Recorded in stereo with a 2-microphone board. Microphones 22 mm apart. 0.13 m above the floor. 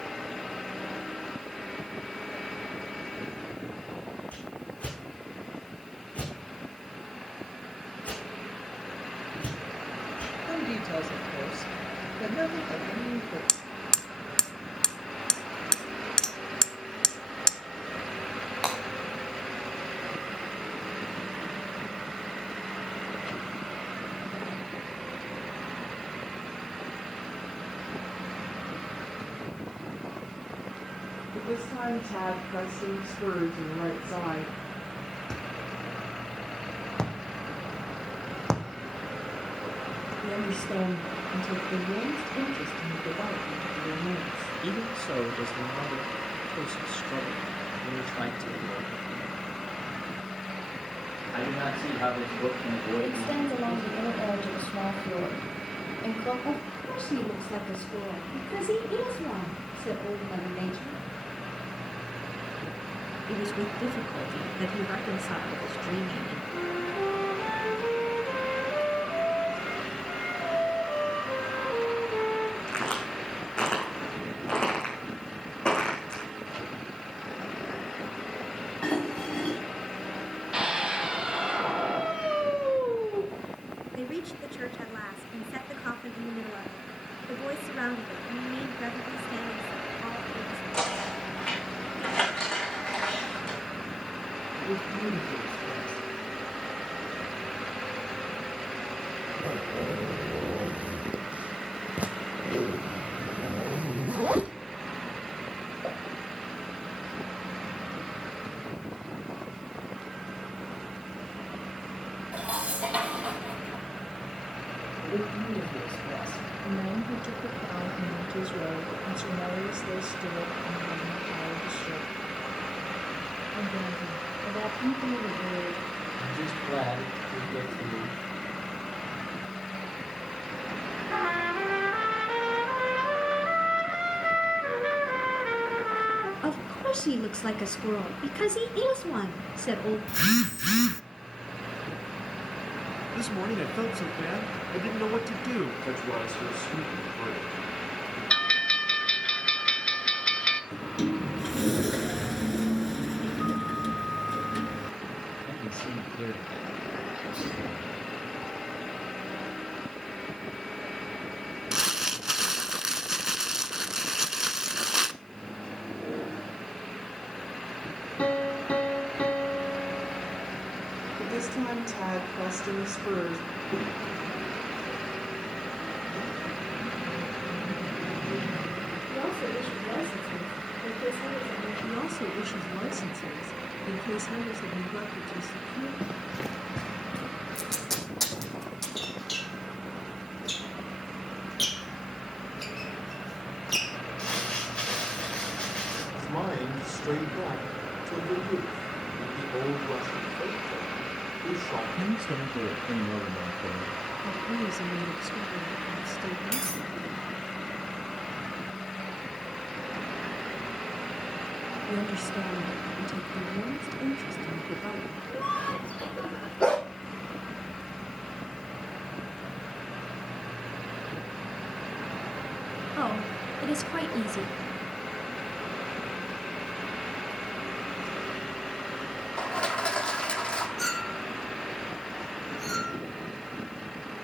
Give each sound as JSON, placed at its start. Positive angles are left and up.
{"t": 4.3, "sound": "a whoosh", "side_deg": 60, "distance_m": 8.5}
{"t": 10.5, "sound": "a woman speaking", "side_deg": 15, "distance_m": 2.5}
{"t": 13.5, "sound": "hammering", "side_deg": 25, "distance_m": 0.8}
{"t": 18.6, "sound": "breaking glass", "side_deg": 10, "distance_m": 3.5}
{"t": 31.3, "sound": "a woman speaking", "side_deg": 50, "distance_m": 8.0}
{"t": 35.3, "sound": "a thud", "side_deg": 20, "distance_m": 2.5}
{"t": 40.2, "sound": "a woman speaking", "side_deg": 30, "distance_m": 3.5}
{"t": 44.6, "sound": "a man speaking", "side_deg": 40, "distance_m": 1.7}
{"t": 51.3, "sound": "a man speaking", "side_deg": 55, "distance_m": 9.0}
{"t": 53.0, "sound": "a woman speaking", "side_deg": 70, "distance_m": 5.5}
{"t": 56.4, "sound": "a woman speaking", "side_deg": 55, "distance_m": 3.0}
{"t": 63.3, "sound": "a woman speaking", "side_deg": -10, "distance_m": 1.5}
{"t": 66.5, "sound": "a flute", "side_deg": 60, "distance_m": 4.0}
{"t": 72.7, "sound": "a crack", "side_deg": 35, "distance_m": 7.0}
{"t": 78.8, "sound": "dishes clattering", "side_deg": 45, "distance_m": 8.5}
{"t": 80.5, "sound": "a scream", "side_deg": -35, "distance_m": 4.0}
{"t": 84.0, "sound": "a woman speaking", "side_deg": -5, "distance_m": 1.6}
{"t": 90.7, "sound": "knocking", "side_deg": 25, "distance_m": 8.5}
{"t": 94.6, "sound": "a man speaking", "side_deg": 55, "distance_m": 2.0}
{"t": 99.4, "sound": "a zipper", "side_deg": -80, "distance_m": 1.5}
{"t": 105.8, "sound": "a pop", "side_deg": -55, "distance_m": 3.0}
{"t": 112.3, "sound": "dishes clattering", "side_deg": -70, "distance_m": 3.0}
{"t": 115.0, "sound": "a man speaking", "side_deg": 45, "distance_m": 5.5}
{"t": 116.6, "sound": "a woman speaking", "side_deg": -45, "distance_m": 1.8}
{"t": 123.5, "sound": "a woman speaking", "side_deg": -55, "distance_m": 2.5}
{"t": 126.2, "sound": "a man speaking", "side_deg": 30, "distance_m": 6.0}
{"t": 131.1, "sound": "a trumpet", "side_deg": -35, "distance_m": 1.8}
{"t": 136.4, "sound": "a woman speaking", "side_deg": 40, "distance_m": 1.5}
{"t": 140.1, "sound": "a phone buzzing", "side_deg": -5, "distance_m": 0.6}
{"t": 143.1, "sound": "a man speaking", "side_deg": -15, "distance_m": 1.2}
{"t": 145.8, "sound": "a man speaking", "side_deg": 40, "distance_m": 7.0}
{"t": 148.3, "sound": "a bell", "side_deg": 40, "distance_m": 0.9}
{"t": 150.7, "sound": "a sliding door", "side_deg": -10, "distance_m": 1.4}
{"t": 155.4, "sound": "a man speaking", "side_deg": 45, "distance_m": 3.5}
{"t": 157.1, "sound": "a sneeze", "side_deg": -45, "distance_m": 4.5}
{"t": 161.7, "sound": "crumpling", "side_deg": -25, "distance_m": 0.7}
{"t": 165.2, "sound": "a microwave", "side_deg": 35, "distance_m": 1.7}
{"t": 168.2, "sound": "a piano", "side_deg": 75, "distance_m": 2.0}
{"t": 171.2, "sound": "a woman speaking", "side_deg": -30, "distance_m": 4.0}
{"t": 173.5, "sound": "a child speaking", "side_deg": 50, "distance_m": 1.9}
{"t": 179.1, "sound": "a woman speaking", "side_deg": 50, "distance_m": 5.5}
{"t": 181.8, "sound": "a woman speaking", "side_deg": 10, "distance_m": 1.6}
{"t": 186.0, "sound": "running footsteps", "side_deg": -50, "distance_m": 0.7}
{"t": 187.6, "sound": "tape being pulled", "side_deg": 10, "distance_m": 5.5}
{"t": 188.9, "sound": "a squeak", "side_deg": 0, "distance_m": 1.2}
{"t": 194.2, "sound": "crumpling", "side_deg": 35, "distance_m": 8.5}
{"t": 196.1, "sound": "a man speaking", "side_deg": 0, "distance_m": 5.5}
{"t": 202.0, "sound": "a man speaking", "side_deg": -35, "distance_m": 1.4}
{"t": 204.2, "sound": "a woman speaking", "side_deg": -10, "distance_m": 1.1}
{"t": 206.5, "sound": "a dropped coin", "side_deg": 25, "distance_m": 8.0}
{"t": 211.9, "sound": "a woman speaking", "side_deg": -10, "distance_m": 1.2}
{"t": 215.3, "sound": "laughter", "side_deg": 55, "distance_m": 8.0}
{"t": 216.6, "sound": "a dog barking", "side_deg": 40, "distance_m": 8.5}
{"t": 223.0, "sound": "a woman speaking", "side_deg": 10, "distance_m": 1.4}
{"t": 229.3, "sound": "crushing", "side_deg": 50, "distance_m": 2.0}
{"t": 230.8, "sound": "a clink", "side_deg": 5, "distance_m": 5.0}